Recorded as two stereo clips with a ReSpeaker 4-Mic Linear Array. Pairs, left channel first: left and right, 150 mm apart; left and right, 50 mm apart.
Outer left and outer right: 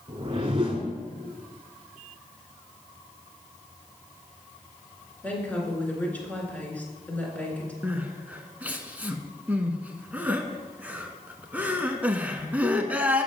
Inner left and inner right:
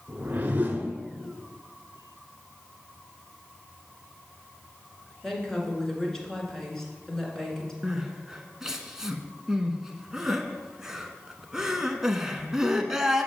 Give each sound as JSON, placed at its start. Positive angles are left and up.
{"t": 0.1, "sound": "a whoosh", "side_deg": -40, "distance_m": 1.0}
{"t": 5.2, "sound": "a woman speaking", "side_deg": 10, "distance_m": 1.9}
{"t": 7.8, "sound": "crying", "side_deg": -10, "distance_m": 0.8}